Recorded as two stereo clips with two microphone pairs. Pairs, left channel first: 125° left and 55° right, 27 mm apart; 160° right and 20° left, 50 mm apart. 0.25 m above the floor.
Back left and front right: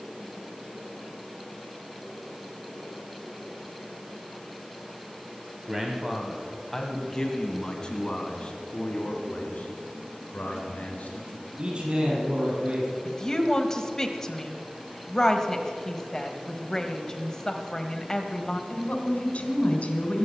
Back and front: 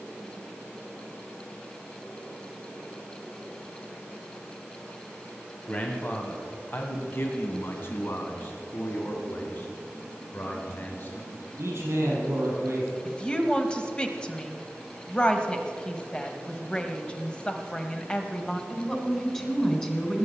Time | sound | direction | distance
5.7 | a man speaking | 120° right | 1.8 m
11.6 | a man speaking | 15° right | 6.5 m
13.1 | a woman speaking | 160° left | 1.3 m
18.7 | a woman speaking | 130° left | 2 m